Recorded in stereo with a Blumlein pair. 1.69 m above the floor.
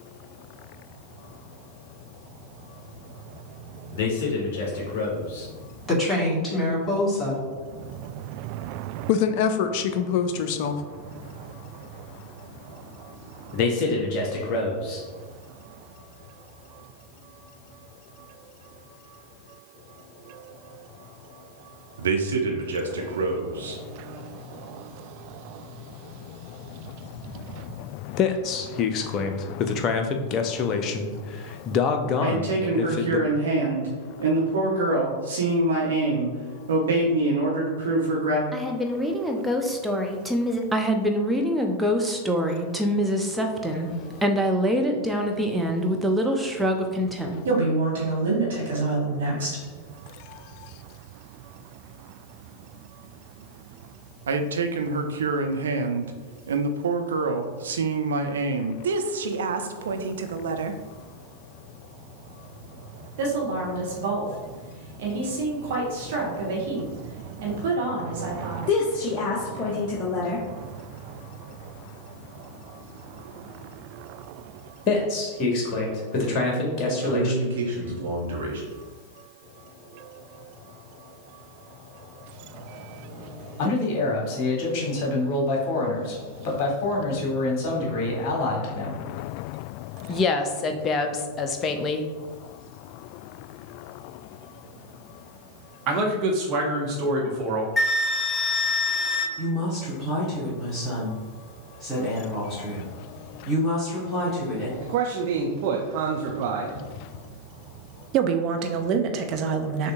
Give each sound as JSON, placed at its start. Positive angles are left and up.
{"t": 3.9, "sound": "a man speaking", "azimuth_deg": 45, "distance_m": 1.8}
{"t": 5.9, "sound": "a woman speaking", "azimuth_deg": 10, "distance_m": 2.0}
{"t": 9.1, "sound": "a woman speaking", "azimuth_deg": 45, "distance_m": 0.5}
{"t": 13.5, "sound": "a man speaking", "azimuth_deg": 40, "distance_m": 0.8}
{"t": 22.0, "sound": "a man speaking", "azimuth_deg": -65, "distance_m": 0.8}
{"t": 28.2, "sound": "a man speaking", "azimuth_deg": 35, "distance_m": 0.7}
{"t": 32.2, "sound": "a man speaking", "azimuth_deg": -65, "distance_m": 1.0}
{"t": 38.5, "sound": "a woman speaking", "azimuth_deg": 0, "distance_m": 0.7}
{"t": 40.7, "sound": "a woman speaking", "azimuth_deg": -5, "distance_m": 0.7}
{"t": 47.5, "sound": "a woman speaking", "azimuth_deg": -60, "distance_m": 1.9}
{"t": 54.3, "sound": "a man speaking", "azimuth_deg": -65, "distance_m": 0.6}
{"t": 58.8, "sound": "a woman speaking", "azimuth_deg": -60, "distance_m": 0.5}
{"t": 63.2, "sound": "a woman speaking", "azimuth_deg": -55, "distance_m": 1.7}
{"t": 68.7, "sound": "a woman speaking", "azimuth_deg": 30, "distance_m": 0.9}
{"t": 74.9, "sound": "a man speaking", "azimuth_deg": 30, "distance_m": 1.7}
{"t": 77.0, "sound": "a man speaking", "azimuth_deg": -60, "distance_m": 1.3}
{"t": 83.6, "sound": "a man speaking", "azimuth_deg": 40, "distance_m": 1.8}
{"t": 90.1, "sound": "a woman speaking", "azimuth_deg": 25, "distance_m": 0.6}
{"t": 95.9, "sound": "a man speaking", "azimuth_deg": -35, "distance_m": 1.2}
{"t": 97.8, "sound": "a flute", "azimuth_deg": 10, "distance_m": 0.5}
{"t": 99.4, "sound": "a woman speaking", "azimuth_deg": 5, "distance_m": 1.6}
{"t": 104.8, "sound": "a man speaking", "azimuth_deg": -45, "distance_m": 0.6}
{"t": 108.1, "sound": "a woman speaking", "azimuth_deg": -40, "distance_m": 0.6}